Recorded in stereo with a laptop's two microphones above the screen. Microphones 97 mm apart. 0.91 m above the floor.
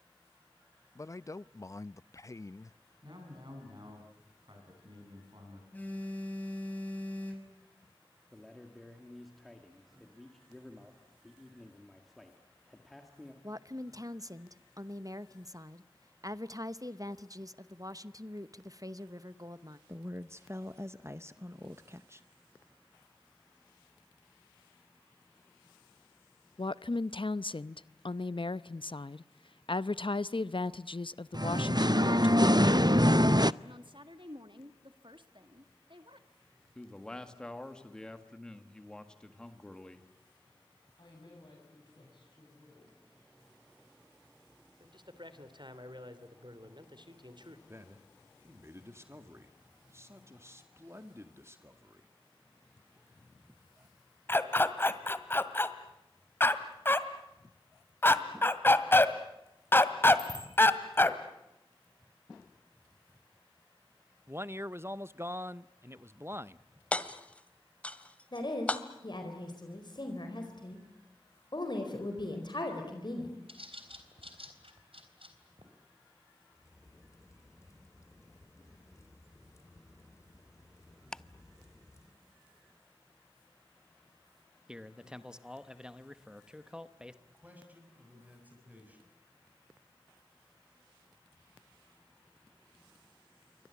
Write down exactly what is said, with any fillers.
But I don't mind the pain. No, no, no, cried the Canadian farmer. The letter bearing these tidings had reached Rivermouth the evening of my flight, had passed me up. Whatcom and Townsend, on the American side, advertised the advantages of the Washington route to the Fraser River gold mine. The words fell as ice on Old Ketch. Whatcom and Townsend, on the American side, advertised the advantages of the Washington route. And on Saturday morning, the first thing, they went. Through the last hours of the afternoon, he watched it hungrily. Just a fraction of time, I realized that the burglar meant to shoot the intruder. Then he made a discovery. Such a splendid discovery. One ear was almost gone, and it was blind. That is, he added hastily, seeing her hesitate, only if it would be entirely convenient. Here, the temples all evidently refer to a cult based question of emancipation.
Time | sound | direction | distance
0.9 | a man speaking | 35° left (ahead or behind) | 0.6 m
3.0 | a man speaking | 55° right (ahead or behind) | 9.5 m
5.7 | a phone buzzing | 20° left (ahead or behind) | 6 m
8.3 | a man speaking | centre (ahead or behind) | 1.9 m
13.4 | a woman speaking | 40° right (ahead or behind) | 1.0 m
19.9 | a woman speaking | 30° right (ahead or behind) | 0.6 m
26.6 | a woman speaking | 65° left (ahead or behind) | 0.6 m
31.3 | singing | 50° right (ahead or behind) | 0.5 m
33.6 | a woman speaking | 65° right (ahead or behind) | 2 m
36.8 | a man speaking | 10° left (ahead or behind) | 1.8 m
41.0 | a woman speaking | 55° left (ahead or behind) | 6.5 m
44.8 | a man speaking | 55° right (ahead or behind) | 3 m
47.7 | a man speaking | 30° right (ahead or behind) | 2 m
54.3 | a dog barking | 25° left (ahead or behind) | 1.7 m
60.2 | a bicycle bell | 50° right (ahead or behind) | 5 m
64.3 | a man speaking | 30° right (ahead or behind) | 0.5 m
66.9 | hammering | 15° left (ahead or behind) | 1.5 m
68.3 | a woman speaking | 55° left (ahead or behind) | 4.5 m
73.5 | a bird | 85° right | 3.5 m
76.5 | a crack | 35° left (ahead or behind) | 3 m
81.1 | ticking | 5° left (ahead or behind) | 0.5 m
84.7 | a man speaking | 10° right (ahead or behind) | 1.0 m
87.2 | a man speaking | 15° right (ahead or behind) | 6.5 m